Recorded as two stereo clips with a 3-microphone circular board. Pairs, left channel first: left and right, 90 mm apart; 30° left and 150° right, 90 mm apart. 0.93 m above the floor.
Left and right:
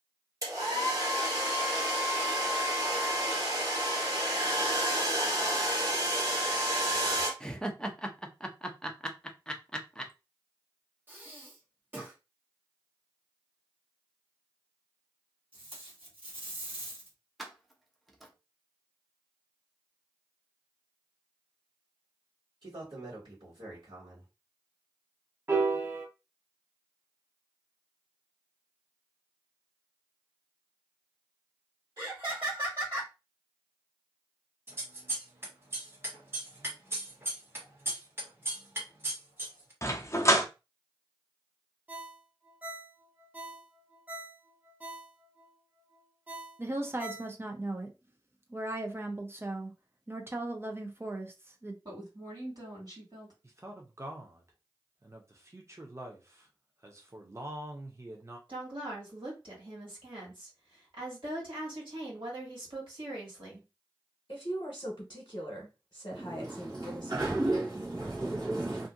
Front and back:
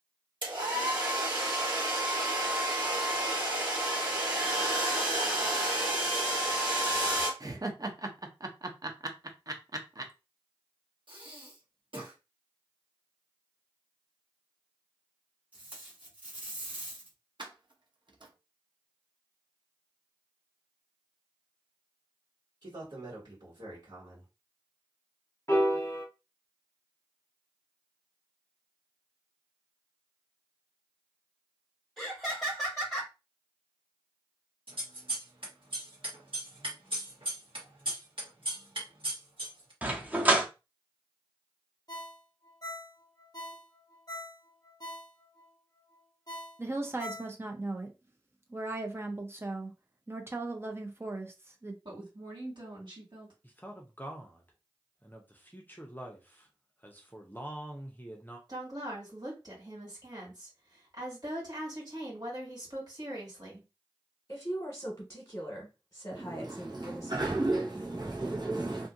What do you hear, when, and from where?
0.4 s a hair dryer: 135° right, 1.8 m
7.4 s laughter: 170° left, 0.6 m
11.1 s breathing: 155° right, 1.2 m
15.5 s tape being pulled: 80° right, 1.4 m
17.4 s keys jangling: straight behind, 0.6 m
22.6 s a man speaking: 115° right, 1.7 m
25.5 s a piano: 30° right, 0.9 m
32.0 s laughter: 55° right, 1.1 m
34.7 s scissors: 150° right, 1.4 m
39.8 s a dog barking: 140° left, 0.5 m
41.9 s a ringtone: 15° right, 0.6 m
46.6 s a woman speaking: 120° right, 0.6 m
51.9 s a woman speaking: 125° right, 1.9 m
53.4 s a man speaking: 40° right, 0.6 m
58.5 s a woman speaking: 110° right, 1.7 m
64.3 s a woman speaking: 65° left, 0.9 m
66.1 s a sliding door: 120° right, 1.2 m